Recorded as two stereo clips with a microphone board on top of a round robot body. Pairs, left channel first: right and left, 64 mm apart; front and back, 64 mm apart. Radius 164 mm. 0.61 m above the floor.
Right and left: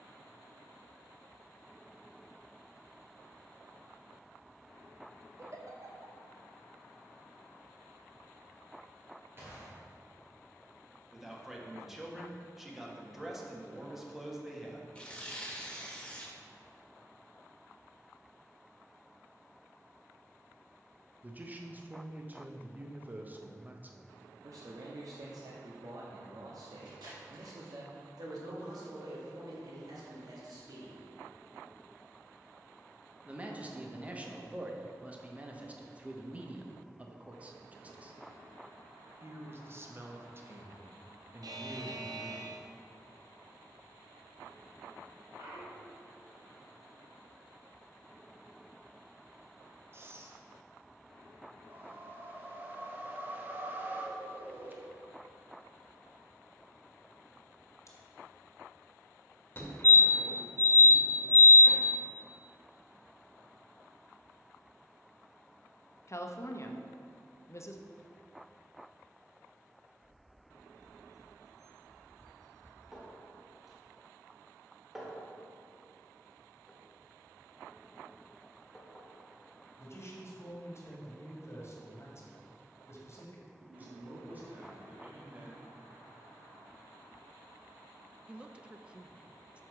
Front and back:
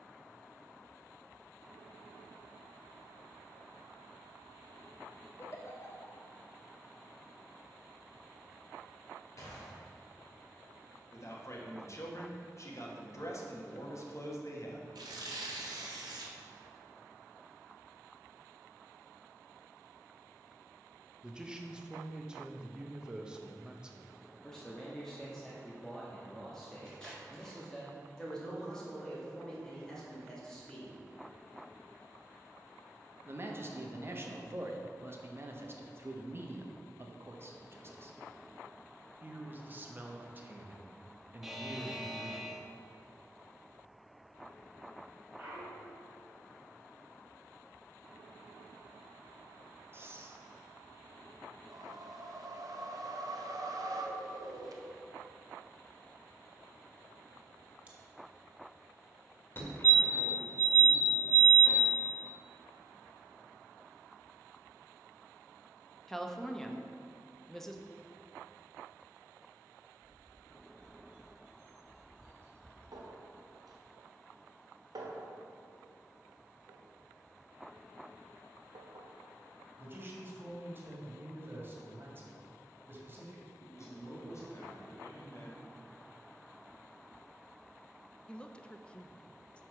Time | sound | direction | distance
5.4 | a giggle | 50° left | 0.9 m
9.4 | a gunshot | 35° left | 2.5 m
11.1 | a man speaking | 5° left | 1.5 m
14.9 | tearing paper | 160° right | 0.9 m
21.2 | a man speaking | 115° left | 0.9 m
24.4 | a man speaking | 80° left | 1.1 m
26.9 | tape being pulled | 80° left | 2.5 m
28.1 | a man speaking | 80° left | 2.5 m
33.3 | a man speaking | 150° left | 1.1 m
39.2 | a man speaking | 130° left | 1.2 m
41.4 | a buzzer | 95° left | 0.7 m
45.4 | a clunk | 110° left | 2.5 m
49.9 | breathing | 135° left | 0.8 m
51.7 | a whoosh | 155° left | 0.6 m
57.9 | chewing | 115° right | 1.6 m
59.6 | a fire alarm | 40° right | 2.0 m
66.1 | a woman speaking | 80° right | 0.8 m
70.0 | a bird | 125° right | 1.6 m
72.9 | a clink | 175° left | 1.3 m
79.8 | a man speaking | 130° right | 2 m
83.6 | a man speaking | 30° left | 1.7 m
88.3 | a woman speaking | 50° left | 0.6 m